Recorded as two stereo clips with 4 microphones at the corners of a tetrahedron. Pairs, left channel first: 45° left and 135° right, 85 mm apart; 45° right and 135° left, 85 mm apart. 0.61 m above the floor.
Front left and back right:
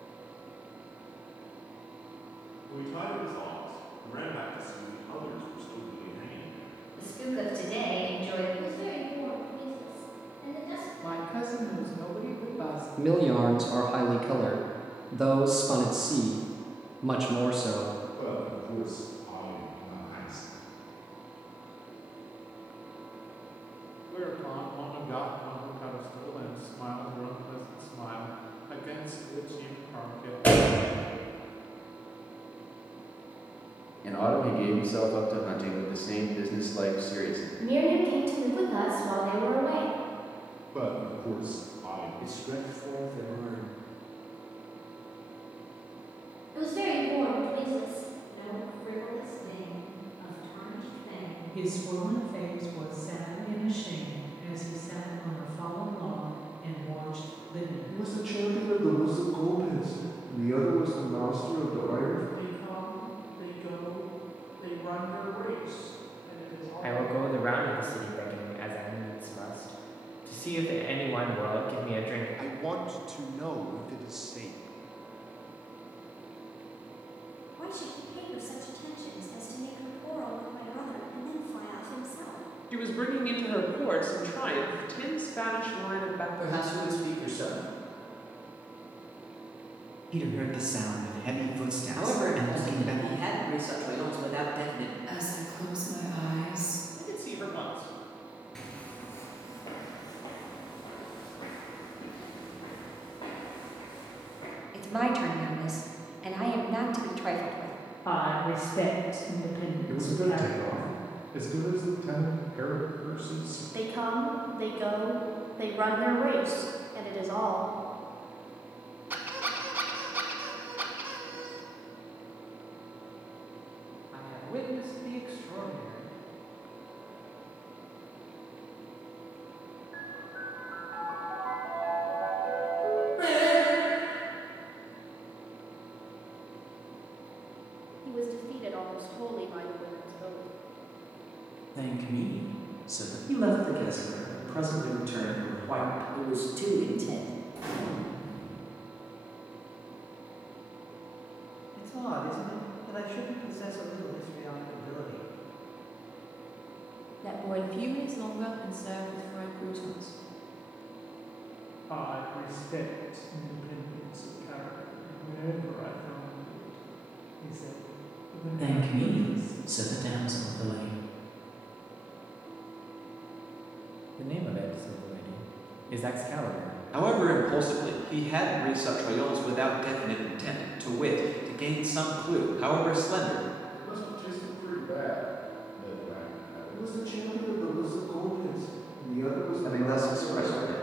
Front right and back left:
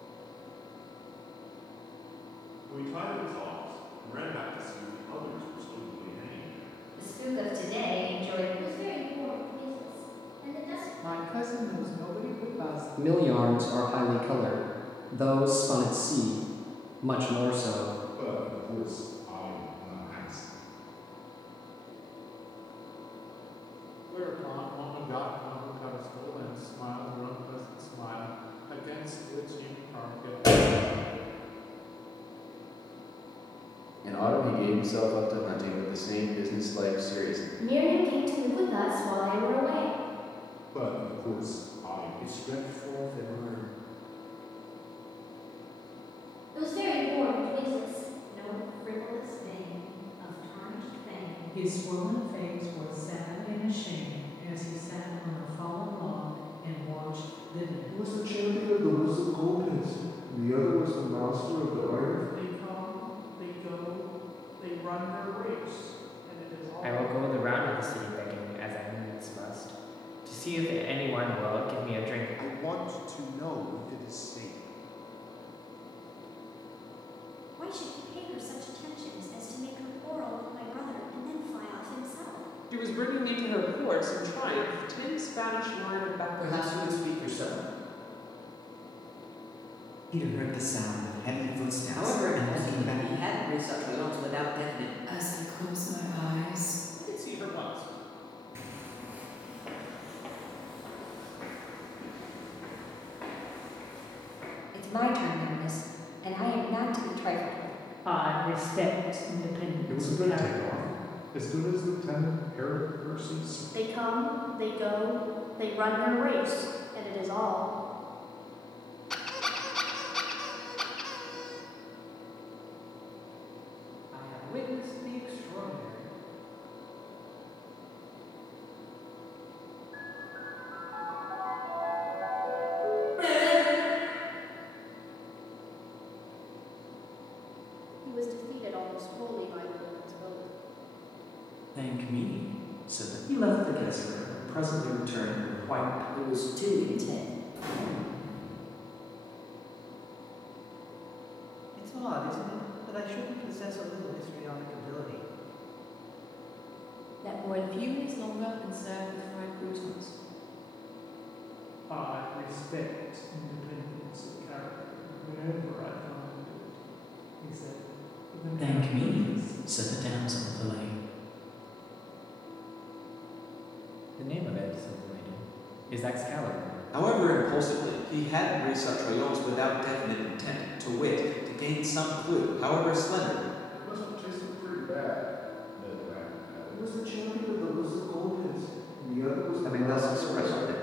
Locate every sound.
2.7 s a man speaking: 65° left, 2.5 m; by 6.8 s 155° left, 2 m
7.0 s a woman speaking: 120° left, 2.5 m
8.6 s a woman speaking: 85° left, 1.9 m
11.0 s a woman speaking: 100° left, 1.4 m
13.0 s a man speaking: 145° left, 0.6 m
18.2 s a man speaking: 60° left, 2.5 m
24.1 s a man speaking: 20° right, 1.0 m
30.4 s a door slam: 25° right, 1.0 m
34.0 s a man speaking: 25° right, 0.9 m
37.6 s a woman speaking: 165° left, 1.9 m
40.7 s a man speaking: 70° right, 1.0 m
42.2 s a man speaking: 105° right, 1.2 m
46.5 s a woman speaking: 165° left, 1.3 m
48.3 s a woman speaking: 55° left, 2 m
51.5 s a woman speaking: 40° right, 1.1 m
57.9 s a man speaking: 140° left, 0.9 m
62.3 s a woman speaking: 75° left, 2.5 m
66.8 s a man speaking: 35° left, 0.7 m
72.4 s a man speaking: 55° right, 0.7 m
77.6 s a woman speaking: 65° left, 1.3 m
82.7 s a woman speaking: 25° right, 0.9 m
86.4 s a man speaking: 175° left, 2 m
90.1 s a man speaking: 65° right, 1.0 m
92.0 s a man speaking: straight behind, 1.1 m
95.1 s a woman speaking: 150° left, 2.0 m
97.0 s a man speaking: 20° right, 1.3 m
98.5 s footsteps: 120° left, 0.6 m; by 104.5 s 35° left, 3 m
104.7 s a woman speaking: 50° right, 1.0 m
108.0 s a woman speaking: 55° left, 0.6 m
109.9 s a man speaking: 120° right, 0.8 m
113.7 s a woman speaking: straight behind, 1.0 m
119.1 s a squeak: 120° right, 0.5 m
124.1 s a man speaking: 175° left, 0.8 m
129.9 s a piano: 145° left, 1.1 m
133.2 s singing: 70° left, 1.9 m
138.1 s a woman speaking: 160° left, 0.7 m
141.8 s a woman speaking: 15° left, 0.9 m
143.3 s a man speaking: 95° right, 1.6 m
146.1 s a man speaking: 80° right, 1.1 m
147.5 s a gunshot: 165° left, 2.5 m
151.8 s a man speaking: 40° left, 1.0 m
157.2 s a woman speaking: 10° right, 0.7 m
161.9 s a woman speaking: straight ahead, 0.7 m
168.6 s a woman speaking: 145° right, 1.1 m
174.2 s a man speaking: 110° right, 0.6 m
176.9 s a man speaking: 65° right, 1.0 m
183.7 s a man speaking: 55° left, 2.5 m
186.7 s a man speaking: 85° left, 1.9 m
189.6 s a man speaking: 75° left, 1.3 m